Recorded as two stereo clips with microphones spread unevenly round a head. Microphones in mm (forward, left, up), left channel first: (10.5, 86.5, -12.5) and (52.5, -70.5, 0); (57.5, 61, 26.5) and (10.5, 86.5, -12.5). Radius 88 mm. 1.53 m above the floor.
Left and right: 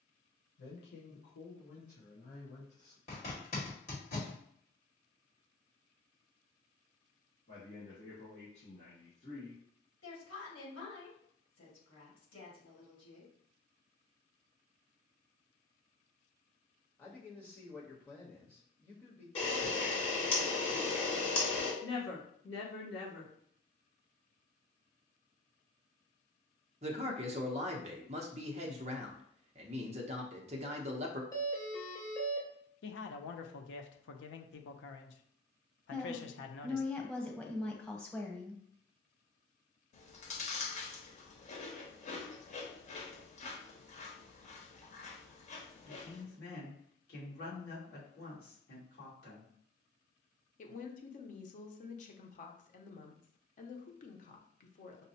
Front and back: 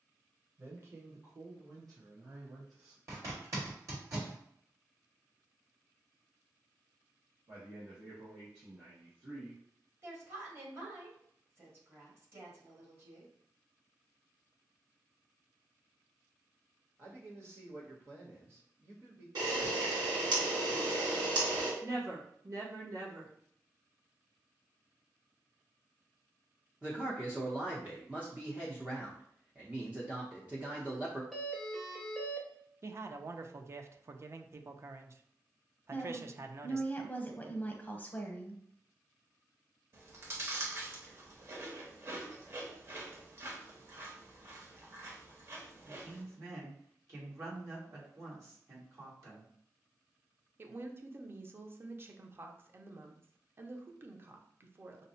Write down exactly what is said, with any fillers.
Then came the cold winter, and I went to sleep. By the end of April eighteen ninety-three... There's cotton in mine, says Grass, dancing a little jig. I begin to see what your plan is. You could be... Never, never, never. The carcass or live bait must be hedged round, and means adopted to guide the leper... He had a wonderful gift for giving people courage. Patricius well, had noticed... Nor yet was it what you might call swearing. The king's men came running up at once and caught them. It went through the measles and the chicken pox and the mumps and the whooping cough before it left.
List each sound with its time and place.
0.6 s a man speaking: 90° left, 0.9 m; by 3.0 s 160° left, 1.4 m
3.1 s a zipper: 155° left, 1.8 m
7.5 s a man speaking: 160° left, 2.0 m
10.0 s a woman speaking: 125° left, 2 m
17.0 s a man speaking: 175° right, 1.0 m
19.4 s a camera shutter: 155° left, 2.0 m
21.8 s a woman speaking: 125° left, 1.5 m
26.8 s a man speaking: 130° right, 0.5 m
31.3 s a doorbell: 155° left, 0.7 m
32.8 s a man speaking: 105° left, 0.6 m
35.9 s a woman speaking: 20° left, 0.8 m
39.9 s chewing: 90° left, 1.0 m
45.9 s a man speaking: 140° left, 2.0 m
50.6 s a woman speaking: 80° left, 0.7 m